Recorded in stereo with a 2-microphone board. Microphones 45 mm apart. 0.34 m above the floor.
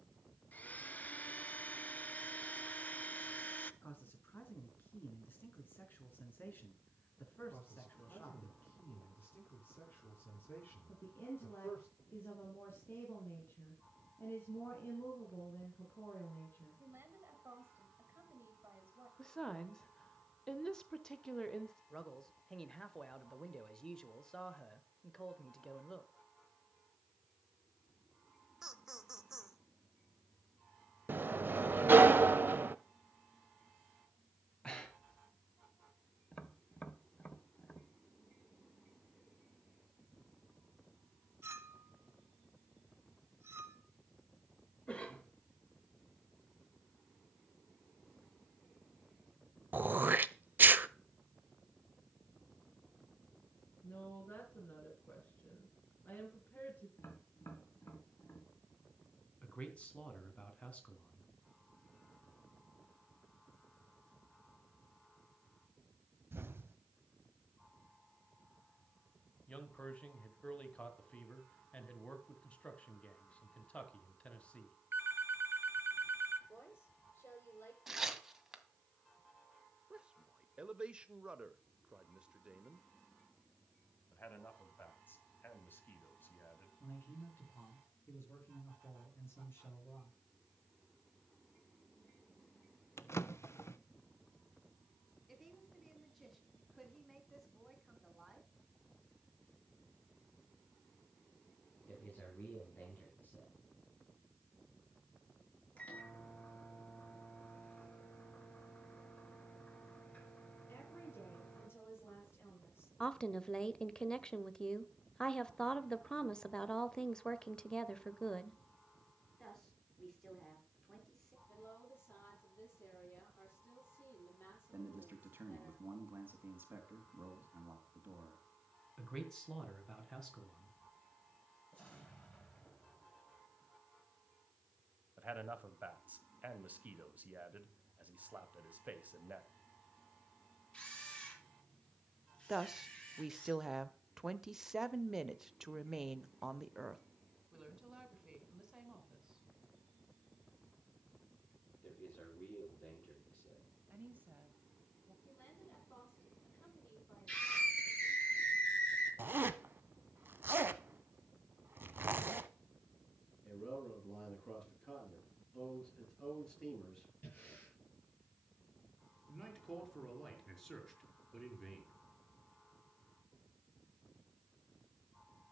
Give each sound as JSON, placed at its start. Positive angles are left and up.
{"t": 0.5, "sound": "a blender", "side_deg": 35, "distance_m": 0.6}
{"t": 3.8, "sound": "a man speaking", "side_deg": 50, "distance_m": 4.0}
{"t": 7.5, "sound": "a man speaking", "side_deg": 45, "distance_m": 8.5}
{"t": 10.9, "sound": "a woman speaking", "side_deg": 50, "distance_m": 3.5}
{"t": 16.8, "sound": "a woman speaking", "side_deg": -60, "distance_m": 2.5}
{"t": 19.2, "sound": "a woman speaking", "side_deg": 15, "distance_m": 1.1}
{"t": 21.9, "sound": "a man speaking", "side_deg": 15, "distance_m": 1.0}
{"t": 28.6, "sound": "laughter", "side_deg": -10, "distance_m": 1.5}
{"t": 31.1, "sound": "a sliding door", "side_deg": -50, "distance_m": 0.5}
{"t": 34.6, "sound": "breathing", "side_deg": 20, "distance_m": 2.5}
{"t": 36.3, "sound": "tapping", "side_deg": 20, "distance_m": 1.4}
{"t": 41.4, "sound": "a clink", "side_deg": -70, "distance_m": 1.5}
{"t": 44.9, "sound": "a cough", "side_deg": 25, "distance_m": 1.5}
{"t": 49.7, "sound": "throat clearing", "side_deg": -45, "distance_m": 0.7}
{"t": 53.8, "sound": "a woman speaking", "side_deg": 45, "distance_m": 4.5}
{"t": 57.0, "sound": "tapping", "side_deg": 70, "distance_m": 3.5}
{"t": 59.4, "sound": "a man speaking", "side_deg": 25, "distance_m": 4.0}
{"t": 66.3, "sound": "an explosion", "side_deg": -60, "distance_m": 1.4}
{"t": 69.5, "sound": "a man speaking", "side_deg": 30, "distance_m": 2.5}
{"t": 74.9, "sound": "a phone ringing", "side_deg": -60, "distance_m": 1.2}
{"t": 76.5, "sound": "a woman speaking", "side_deg": 55, "distance_m": 9.5}
{"t": 77.9, "sound": "tearing paper", "side_deg": -10, "distance_m": 1.7}
{"t": 79.9, "sound": "a man speaking", "side_deg": -25, "distance_m": 0.8}
{"t": 84.1, "sound": "a man speaking", "side_deg": 45, "distance_m": 2.5}
{"t": 86.8, "sound": "a man speaking", "side_deg": 55, "distance_m": 6.0}
{"t": 93.0, "sound": "a drawer", "side_deg": 85, "distance_m": 0.6}
{"t": 95.3, "sound": "a woman speaking", "side_deg": 0, "distance_m": 3.5}
{"t": 101.9, "sound": "a man speaking", "side_deg": 40, "distance_m": 4.0}
{"t": 105.8, "sound": "a microwave", "side_deg": 30, "distance_m": 4.5}
{"t": 110.7, "sound": "a woman speaking", "side_deg": 55, "distance_m": 7.0}
{"t": 113.0, "sound": "a woman speaking", "side_deg": 15, "distance_m": 1.0}
{"t": 119.4, "sound": "a woman speaking", "side_deg": 10, "distance_m": 6.0}
{"t": 121.5, "sound": "a woman speaking", "side_deg": 50, "distance_m": 9.0}
{"t": 124.7, "sound": "a man speaking", "side_deg": -50, "distance_m": 3.0}
{"t": 129.0, "sound": "a man speaking", "side_deg": 10, "distance_m": 3.5}
{"t": 131.7, "sound": "an explosion", "side_deg": 30, "distance_m": 8.5}
{"t": 135.2, "sound": "a man speaking", "side_deg": -40, "distance_m": 1.6}
{"t": 140.7, "sound": "a camera shutter", "side_deg": 25, "distance_m": 4.0}
{"t": 142.5, "sound": "a woman speaking", "side_deg": -10, "distance_m": 0.8}
{"t": 147.5, "sound": "a woman speaking", "side_deg": -15, "distance_m": 3.5}
{"t": 151.8, "sound": "a man speaking", "side_deg": 30, "distance_m": 8.0}
{"t": 153.9, "sound": "a woman speaking", "side_deg": -45, "distance_m": 1.9}
{"t": 155.2, "sound": "a woman speaking", "side_deg": 55, "distance_m": 9.5}
{"t": 157.3, "sound": "a scream", "side_deg": 25, "distance_m": 8.0}
{"t": 159.2, "sound": "a zipper", "side_deg": -50, "distance_m": 0.9}
{"t": 163.4, "sound": "a man speaking", "side_deg": 20, "distance_m": 6.0}
{"t": 167.2, "sound": "breathing", "side_deg": 40, "distance_m": 6.5}
{"t": 169.3, "sound": "a man speaking", "side_deg": 10, "distance_m": 5.0}